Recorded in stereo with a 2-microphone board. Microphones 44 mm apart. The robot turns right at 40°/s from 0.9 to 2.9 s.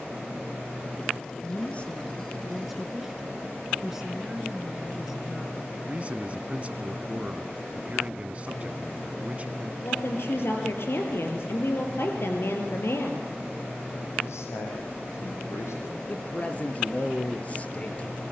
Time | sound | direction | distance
1.4 | a woman speaking | 130° left | 2.5 m
5.8 | a man speaking | 30° right (ahead or behind) | 1.3 m
9.8 | a woman speaking | 60° left (ahead or behind) | 4.5 m
14.2 | a man speaking | 75° left (ahead or behind) | 7.5 m
16.1 | a man speaking | 30° left (ahead or behind) | 3 m